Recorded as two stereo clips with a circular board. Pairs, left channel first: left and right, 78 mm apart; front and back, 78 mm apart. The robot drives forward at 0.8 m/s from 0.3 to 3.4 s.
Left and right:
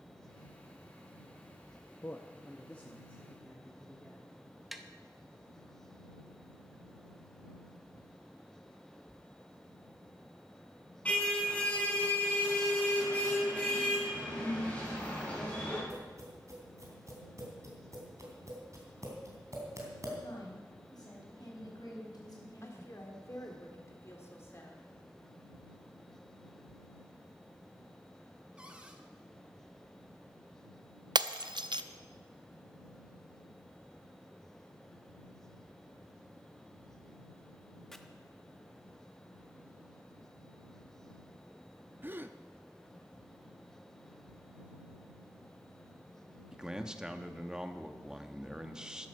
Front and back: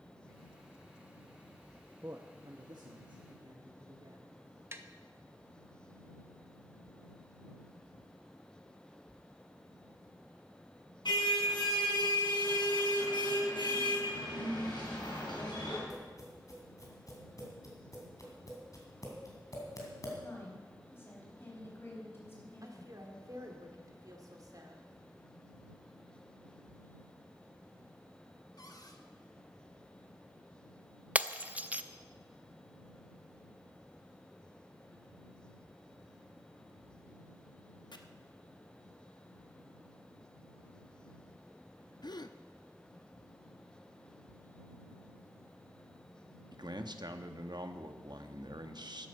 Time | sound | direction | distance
2.0 | a man speaking | 135° left | 0.6 m
4.7 | tapping | straight behind | 0.8 m
11.1 | a car horn | 15° left | 5 m
15.9 | tapping | 45° right | 3 m
20.2 | a woman speaking | 60° left | 4 m
22.6 | a woman speaking | 145° left | 2 m
28.6 | a cupboard door | 15° right | 1.3 m
31.1 | breaking glass | 110° right | 0.5 m
37.9 | chopping | 5° left | 0.9 m
42.0 | a gasp | 25° right | 0.5 m
46.5 | a man speaking | 170° right | 1.0 m